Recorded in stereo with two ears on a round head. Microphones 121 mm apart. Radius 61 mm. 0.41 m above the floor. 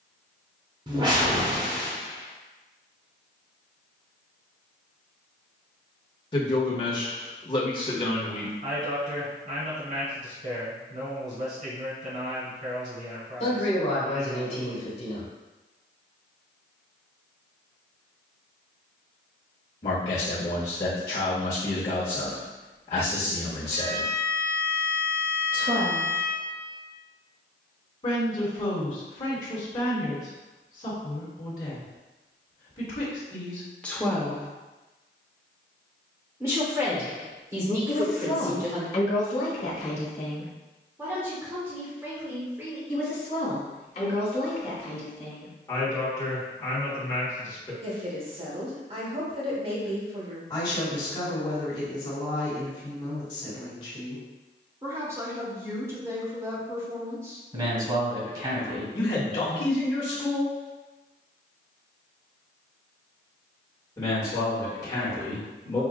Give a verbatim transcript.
Said Gilgamesh, "Let me sit down and weep." "Aye, Doctor, I am not the man to despair. No one was less ignorant than I of the perils of the enterprise." Thundering Rock, rising eighteen fifty-nine. Mark guessed at once that the child must be the godson. Astesium said, twelve. Friends or foes, French or Spaniards, supper or death, betwixt these twelve. Monsieur Frederick, these Negro princes seem to have... And girls like that kind of thing. Why don't you come to me frankly and freely? He was a swell, and girls like that kind of thing. "Aye, Doctor, I am not the man to despair." If it is settled, I hope that it may be for your... I shall discover whether it is a lie in a few moments, said Ling Chu. Perhaps I have you to thank for that performance? The man swallowed it mechanically. You had donkeys in your school? The man swallowed it mechanically. Mo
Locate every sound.
0.9 s a whoosh: 35° right (ahead or behind), 1.0 m
6.3 s a man speaking: 35° left (ahead or behind), 1.0 m
8.6 s a man speaking: 60° right (ahead or behind), 1.8 m
13.4 s a man speaking: 55° left (ahead or behind), 1.7 m
19.8 s a man speaking: 45° left (ahead or behind), 1.1 m
23.7 s a violin: 75° right (ahead or behind), 2.0 m
25.5 s a woman speaking: 40° right (ahead or behind), 1.7 m
28.0 s a woman speaking: 30° left (ahead or behind), 1.9 m
33.8 s a woman speaking: 10° left (ahead or behind), 0.8 m
36.4 s a woman speaking: 20° right (ahead or behind), 1.3 m
37.9 s a woman speaking: 55° left (ahead or behind), 1.5 m
41.0 s a woman speaking: 15° right (ahead or behind), 1.1 m
42.9 s a woman speaking: 50° left (ahead or behind), 1.7 m
45.7 s a man speaking: 20° left (ahead or behind), 1.2 m
47.8 s a woman speaking: 40° right (ahead or behind), 1.0 m
50.5 s a woman speaking: 35° left (ahead or behind), 1.8 m
54.8 s a woman speaking: 20° right (ahead or behind), 1.0 m
57.5 s a man speaking: 35° right (ahead or behind), 2.0 m
58.9 s a man speaking: 45° left (ahead or behind), 1.4 m
64.0 s a man speaking: 25° left (ahead or behind), 1.6 m